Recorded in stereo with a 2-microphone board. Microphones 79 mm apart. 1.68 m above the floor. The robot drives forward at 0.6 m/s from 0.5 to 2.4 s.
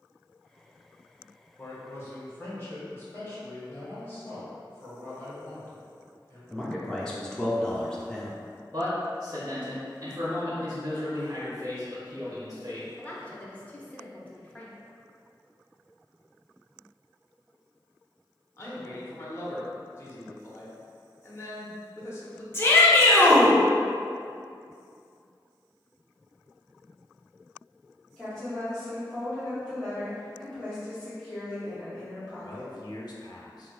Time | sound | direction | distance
1.6 | a man speaking | 45° left (ahead or behind) | 0.9 m
6.5 | a man speaking | 10° left (ahead or behind) | 0.5 m
8.7 | a man speaking | 40° right (ahead or behind) | 0.8 m
13.0 | a woman speaking | 15° left (ahead or behind) | 0.5 m
18.6 | a man speaking | 35° left (ahead or behind) | 0.7 m
22.5 | a shout | 30° left (ahead or behind) | 0.7 m
28.2 | a woman speaking | 15° left (ahead or behind) | 1.8 m
32.4 | a man speaking | 55° left (ahead or behind) | 0.6 m